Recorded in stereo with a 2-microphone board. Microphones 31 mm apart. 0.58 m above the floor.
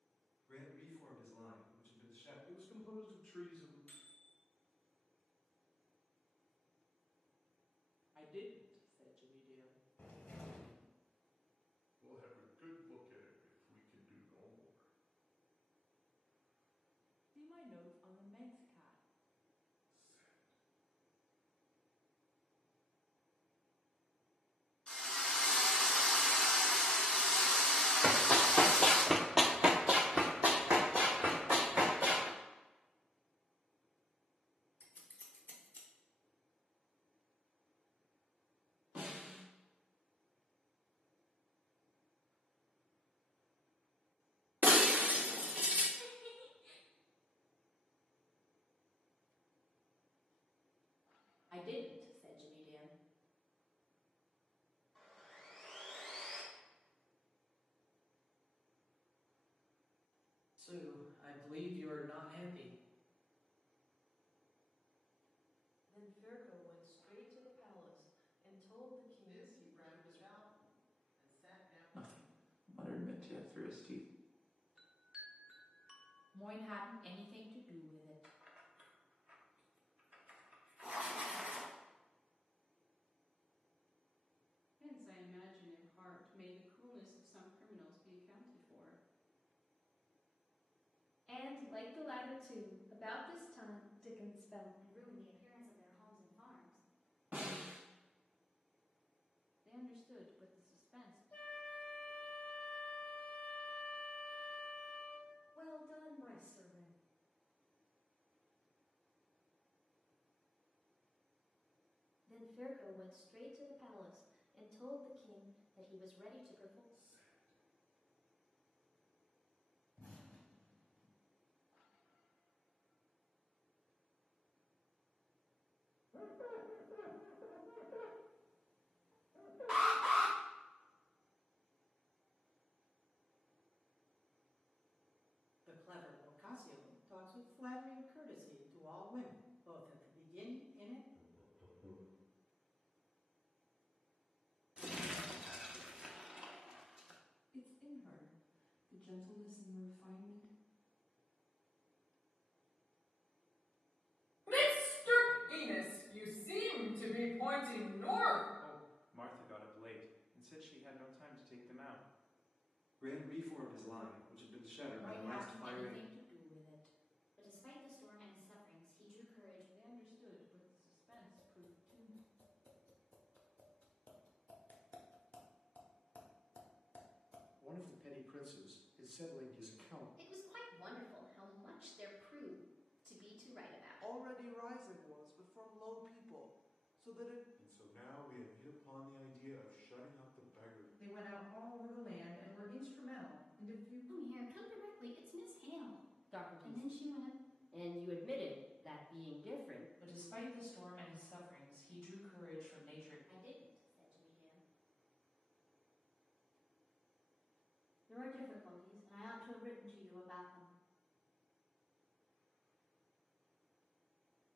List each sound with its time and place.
0.5 s a man speaking: 60° left (ahead or behind), 1.5 m
2.5 s a man speaking: 20° left (ahead or behind), 2.0 m
3.9 s a microwave: 55° left (ahead or behind), 0.9 m
8.2 s a woman speaking: 20° right (ahead or behind), 0.8 m
10.0 s a cupboard door: 75° left (ahead or behind), 0.8 m
12.0 s a man speaking: 45° right (ahead or behind), 1.9 m
17.4 s a woman speaking: 15° right (ahead or behind), 0.6 m
19.9 s whispering: 40° right (ahead or behind), 1.6 m
24.9 s a drill: 30° left (ahead or behind), 1.4 m
28.0 s running footsteps: 55° left (ahead or behind), 1.0 m; by 32.3 s 70° right (ahead or behind), 2 m
34.8 s scissors: 65° left (ahead or behind), 0.8 m
39.0 s a snare drum: 50° right (ahead or behind), 2.0 m
44.6 s breaking glass: 50° right (ahead or behind), 0.5 m
46.0 s a giggle: 30° left (ahead or behind), 1.4 m
51.5 s a woman speaking: 30° right (ahead or behind), 0.9 m
55.0 s sawing: centre (ahead or behind), 1.8 m
60.6 s a man speaking: 35° right (ahead or behind), 1.0 m
65.9 s a woman speaking: 50° left (ahead or behind), 1.1 m
69.3 s a woman speaking: 35° right (ahead or behind), 1.5 m
71.9 s a woman speaking: 25° right (ahead or behind), 1.0 m
74.8 s a chime: 20° right (ahead or behind), 0.6 m
76.3 s a woman speaking: 5° right (ahead or behind), 0.7 m
78.2 s keys jangling: 40° right (ahead or behind), 0.6 m
80.8 s writing: 65° right (ahead or behind), 1.3 m
84.8 s a woman speaking: 10° right (ahead or behind), 1.2 m
91.3 s a woman speaking: 10° left (ahead or behind), 1.0 m
94.8 s a woman speaking: 35° right (ahead or behind), 1.1 m
97.3 s a snare drum: 60° right (ahead or behind), 2 m
99.7 s a woman speaking: 25° right (ahead or behind), 0.7 m
101.3 s a flute: 50° left (ahead or behind), 0.7 m
105.5 s a woman speaking: 50° left (ahead or behind), 1.7 m
112.3 s a woman speaking: 20° right (ahead or behind), 0.9 m
116.9 s whispering: 60° right (ahead or behind), 1.7 m
120.0 s an explosion: 70° left (ahead or behind), 1.7 m
126.1 s a squeak: 60° left (ahead or behind), 1.7 m
129.7 s an alarm: 30° right (ahead or behind), 1.1 m
135.7 s a man speaking: 45° right (ahead or behind), 1.2 m
141.2 s laughter: 15° right (ahead or behind), 0.9 m
144.8 s crumpling: 30° right (ahead or behind), 0.5 m
147.5 s a woman speaking: 35° left (ahead or behind), 2 m
154.5 s a shout: 50° left (ahead or behind), 1.7 m
158.6 s a man speaking: 20° right (ahead or behind), 0.7 m
163.0 s a man speaking: 20° right (ahead or behind), 1.1 m
164.9 s a woman speaking: 45° left (ahead or behind), 0.8 m
167.4 s a woman speaking: 30° left (ahead or behind), 1.9 m
169.7 s a woman speaking: 30° right (ahead or behind), 0.9 m
171.1 s tapping: 55° left (ahead or behind), 0.7 m
177.6 s a man speaking: 15° right (ahead or behind), 0.7 m
180.2 s a woman speaking: 40° right (ahead or behind), 1.1 m
184.0 s a woman speaking: 15° right (ahead or behind), 0.6 m
187.6 s a man speaking: 50° left (ahead or behind), 1.0 m
191.0 s a woman speaking: 40° left (ahead or behind), 2 m
194.1 s a woman speaking: 55° right (ahead or behind), 1.0 m
196.3 s a man speaking: centre (ahead or behind), 0.7 m
200.0 s a woman speaking: 45° left (ahead or behind), 1.5 m
203.3 s a woman speaking: 55° right (ahead or behind), 1.7 m
208.1 s a woman speaking: 5° left (ahead or behind), 1.2 m